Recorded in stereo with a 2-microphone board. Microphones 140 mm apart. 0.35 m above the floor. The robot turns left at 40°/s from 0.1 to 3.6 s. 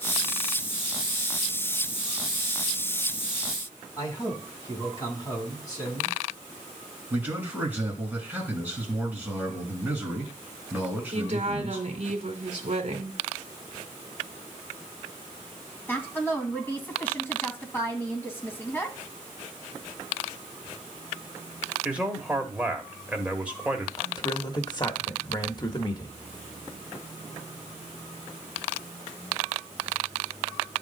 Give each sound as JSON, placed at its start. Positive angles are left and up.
{"t": 4.0, "sound": "a man speaking", "side_deg": 25, "distance_m": 3.0}
{"t": 7.1, "sound": "a man speaking", "side_deg": -10, "distance_m": 4.0}
{"t": 11.1, "sound": "a woman speaking", "side_deg": -45, "distance_m": 2.5}
{"t": 15.9, "sound": "a woman speaking", "side_deg": 15, "distance_m": 2.0}
{"t": 21.9, "sound": "a man speaking", "side_deg": -10, "distance_m": 1.4}
{"t": 24.0, "sound": "a man speaking", "side_deg": 30, "distance_m": 1.0}